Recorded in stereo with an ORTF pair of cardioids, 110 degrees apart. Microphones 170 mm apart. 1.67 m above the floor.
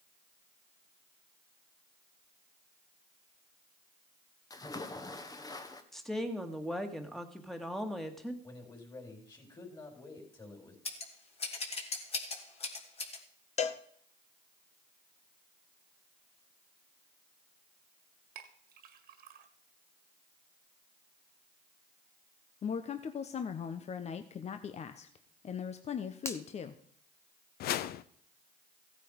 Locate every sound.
4.5 s a splash: 20° left, 1.5 m
5.9 s a woman speaking: straight ahead, 2 m
8.4 s a man speaking: 25° left, 4.5 m
10.8 s scissors: 35° left, 2.5 m
13.6 s a cowbell: 40° left, 1.0 m
18.4 s a clink: 70° right, 1.9 m
22.6 s a woman speaking: 40° left, 1.0 m
26.2 s a finger snap: 15° left, 1.2 m
27.6 s a whoosh: 65° left, 0.7 m